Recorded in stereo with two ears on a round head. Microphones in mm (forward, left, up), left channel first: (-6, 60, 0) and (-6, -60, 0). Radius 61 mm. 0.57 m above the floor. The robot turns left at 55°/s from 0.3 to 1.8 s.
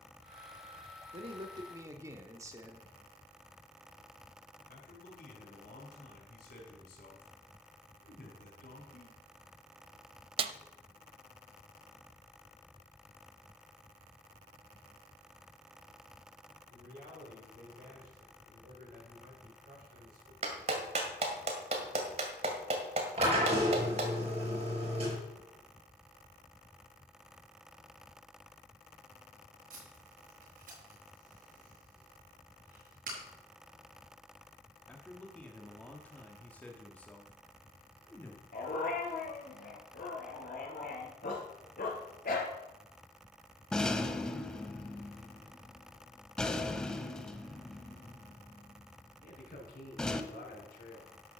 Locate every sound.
1.1 s a man speaking: 110° right, 1.1 m; by 2.9 s 150° right, 1.1 m
4.7 s a man speaking: 80° left, 5 m
10.4 s a snare drum: 40° right (ahead or behind), 0.5 m
16.7 s a man speaking: 70° right (ahead or behind), 5.5 m
20.4 s a clap: 55° right (ahead or behind), 1.9 m
23.2 s a drill: 50° right (ahead or behind), 6 m
29.7 s tape being pulled: 75° right (ahead or behind), 5.5 m
34.9 s a man speaking: 10° left (ahead or behind), 1.2 m
38.5 s a dog barking: 75° left (ahead or behind), 3 m
43.7 s a rattle: 5° left (ahead or behind), 0.8 m
49.2 s a man speaking: 85° left, 4.5 m